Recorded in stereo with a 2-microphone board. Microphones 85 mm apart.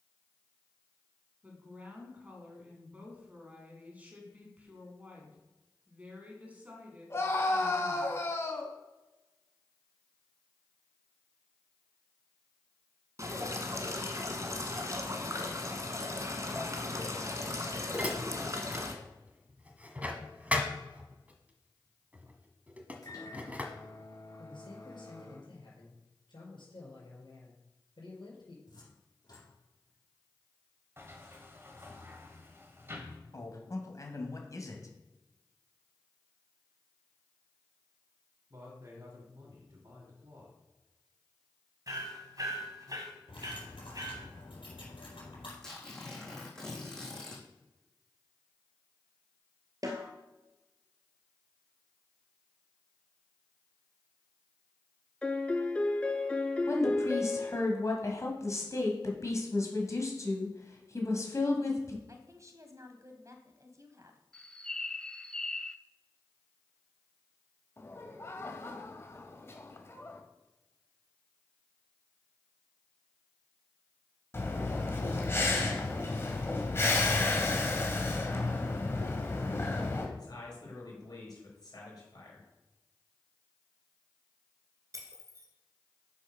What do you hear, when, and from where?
1.4 s a woman speaking: 15° right (ahead or behind), 3 m
7.1 s a scream: 30° left (ahead or behind), 2.5 m
13.2 s dripping: 40° right (ahead or behind), 1.5 m
17.9 s dishes clattering: 15° right (ahead or behind), 1.3 m
23.0 s a microwave: 45° left (ahead or behind), 4.5 m
24.4 s a man speaking: 65° left (ahead or behind), 5 m
28.7 s a cupboard door: 50° left (ahead or behind), 4.5 m
31.0 s a sliding door: 30° right (ahead or behind), 1.5 m
33.3 s a man speaking: 40° left (ahead or behind), 2 m
38.5 s a man speaking: 40° right (ahead or behind), 2.5 m
41.9 s hammering: 45° right (ahead or behind), 1.5 m
43.3 s cutlery clinking: 80° left, 4.5 m
45.6 s tearing paper: 5° left (ahead or behind), 3.5 m
49.8 s a snare drum: 45° right (ahead or behind), 2 m
55.2 s a piano: 15° left (ahead or behind), 0.9 m
56.7 s a woman speaking: 40° left (ahead or behind), 2 m
62.1 s a woman speaking: 40° right (ahead or behind), 1.5 m
64.3 s a bird: 10° left (ahead or behind), 0.6 m
67.8 s laughter: 30° left (ahead or behind), 1.6 m
74.3 s breathing: 30° left (ahead or behind), 1.8 m
80.2 s a man speaking: 50° left (ahead or behind), 5 m
84.9 s breaking glass: 40° right (ahead or behind), 2 m